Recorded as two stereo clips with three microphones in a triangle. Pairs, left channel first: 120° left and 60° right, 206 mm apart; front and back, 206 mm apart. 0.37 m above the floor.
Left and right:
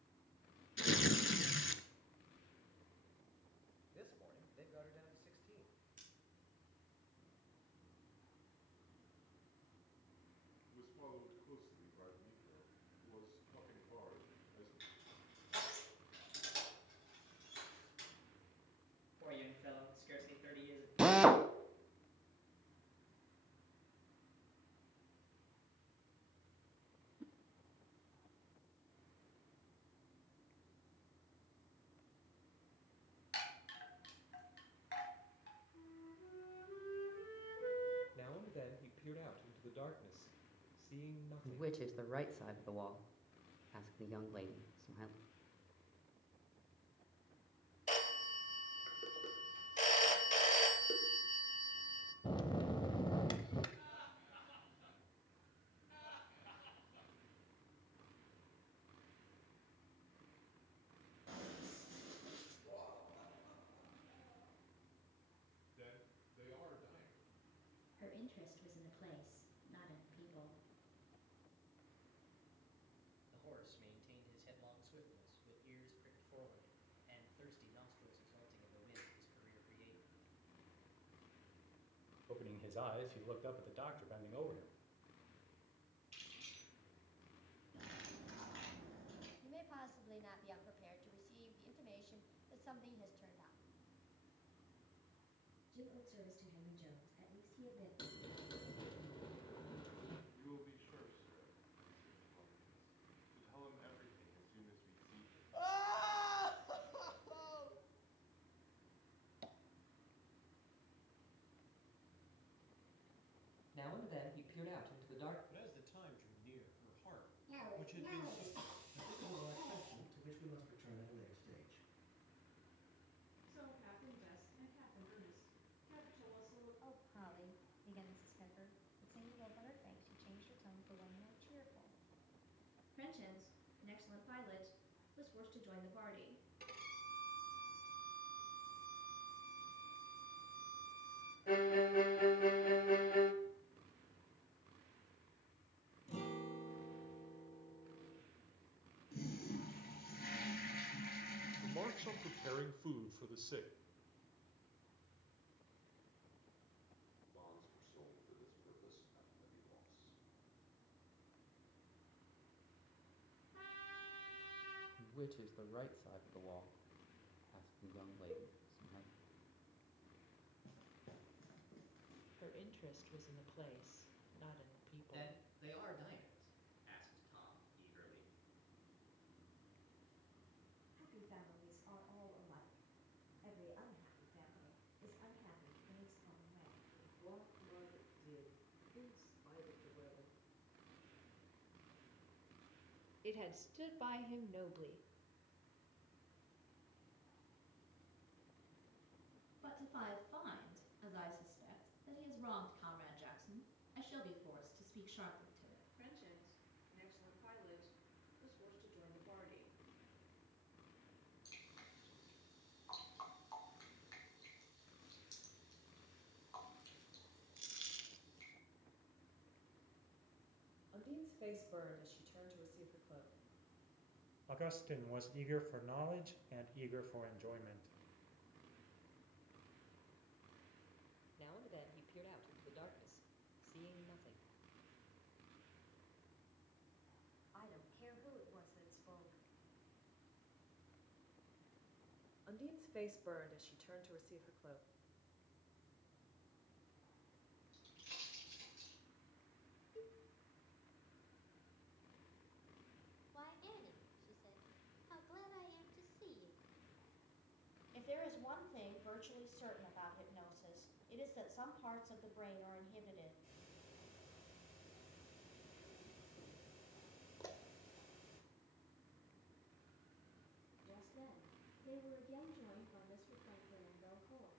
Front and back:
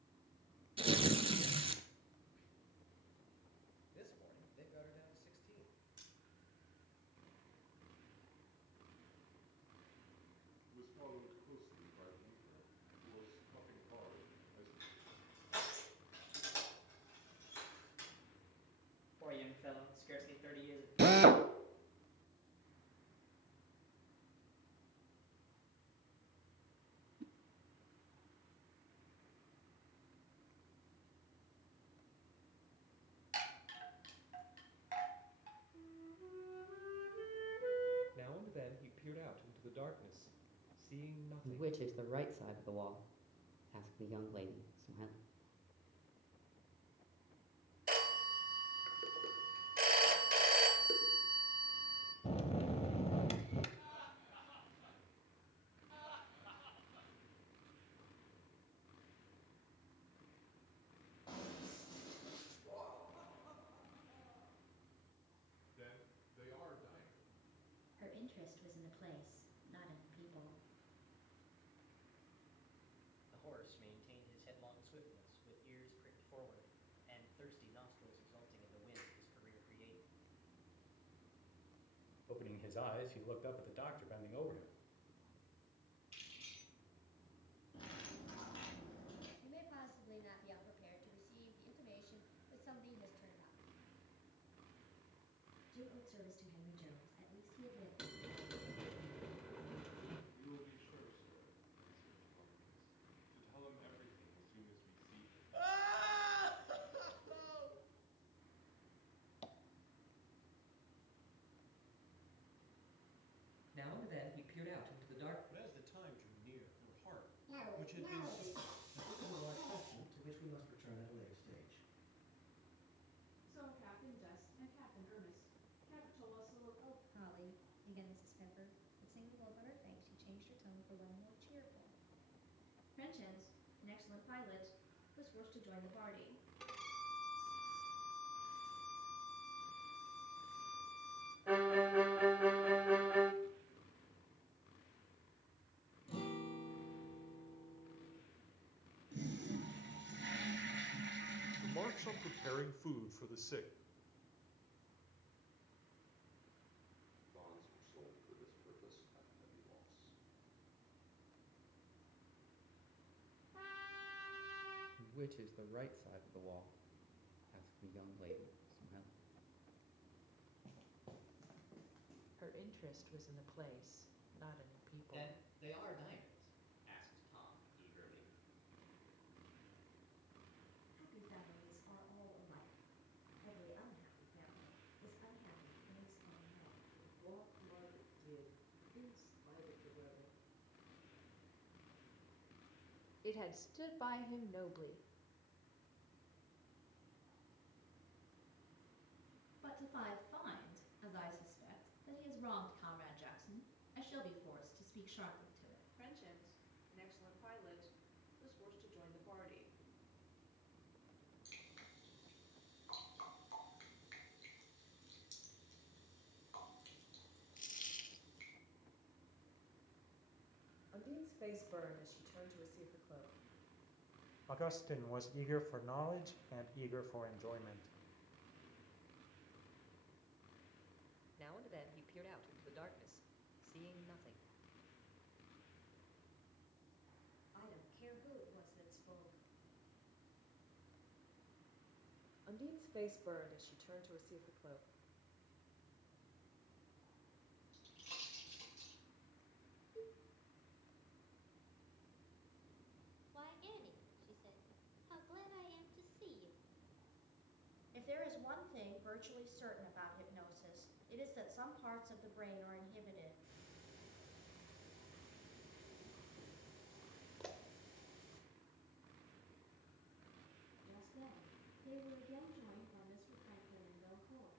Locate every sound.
0.8 s tearing paper: 120° left, 0.7 m
2.4 s whispering: 90° right, 7 m
3.9 s a man speaking: 20° left, 1.8 m
6.0 s scissors: 110° right, 5 m
10.7 s a man speaking: 155° left, 4 m
14.8 s crushing: 75° right, 6.5 m
19.2 s a man speaking: 80° right, 8 m
21.0 s a drill: 145° right, 0.8 m
27.2 s a whoosh: 140° right, 0.6 m
33.3 s a chime: 140° left, 2.5 m
35.7 s a flute: 125° left, 5 m
38.1 s a man speaking: 155° left, 1.0 m
41.4 s a man speaking: 155° right, 1.1 m
47.9 s a phone ringing: 160° left, 1.3 m
52.2 s a bell: 55° left, 0.8 m
53.8 s laughter: 50° right, 6 m
55.9 s laughter: 125° left, 2.0 m
61.3 s running footsteps: 70° right, 3.5 m
62.6 s laughter: 90° left, 3.5 m
65.8 s a man speaking: 90° right, 4.5 m
68.0 s a woman speaking: 160° left, 5 m
73.3 s a man speaking: 80° right, 2.5 m
78.9 s a finger snap: 45° right, 8 m
82.3 s a man speaking: 20° right, 1.5 m
86.1 s keys jangling: 120° right, 5 m
87.7 s cutlery clinking: 65° right, 3.5 m
89.4 s a woman speaking: 30° left, 2 m
95.7 s a woman speaking: 95° right, 7 m
98.0 s a bell: 100° left, 1.1 m
100.3 s a man speaking: 40° left, 2 m
105.5 s crying: 170° right, 1.0 m
109.4 s tapping: 50° right, 0.7 m
113.7 s a man speaking: 175° right, 3 m
115.5 s a man speaking: 155° left, 2.0 m
117.5 s a cough: 110° right, 5.5 m
118.9 s a man speaking: 30° right, 6.5 m
123.5 s a woman speaking: 75° right, 5 m
126.8 s a woman speaking: 160° right, 2.5 m
133.0 s a woman speaking: 35° right, 5 m
136.6 s a violin: 85° right, 1.3 m
141.5 s a violin: 100° left, 0.8 m
146.1 s a guitar: 60° left, 1.8 m
149.1 s a toilet flushing: 155° left, 0.8 m
151.6 s a man speaking: 50° right, 0.9 m
157.3 s a man speaking: 110° left, 5.5 m
163.5 s a trumpet: 110° left, 5.5 m
165.0 s a man speaking: 175° left, 1.1 m
168.3 s a cowbell: 140° right, 1.2 m
170.5 s footsteps: 130° left, 2.5 m; by 172.3 s 90° left, 3.5 m
172.4 s a woman speaking: 125° left, 1.2 m
175.1 s a man speaking: 55° right, 5 m
180.9 s a woman speaking: 10° right, 2.5 m
186.9 s a woman speaking: 160° right, 3.5 m
193.2 s a woman speaking: 55° right, 1.1 m
199.6 s a woman speaking: 30° right, 4 m
206.0 s a woman speaking: 90° right, 7 m
211.4 s dripping: 170° right, 3.5 m
217.6 s a dropped coin: 50° right, 0.7 m
220.9 s a woman speaking: 110° right, 1.6 m
224.5 s a man speaking: 65° right, 1.2 m
231.4 s a man speaking: 95° left, 1.1 m
237.5 s a woman speaking: 40° left, 2.5 m
242.5 s a woman speaking: 140° right, 0.9 m
247.7 s a pop: 50° right, 7.5 m
249.9 s a cowbell: 75° left, 1.2 m
253.3 s a woman speaking: 165° left, 1.4 m
257.9 s a woman speaking: 170° left, 1.7 m
263.4 s ticking: 165° left, 6.5 m
267.4 s a pop: 80° left, 1.5 m
270.9 s a woman speaking: 175° right, 5 m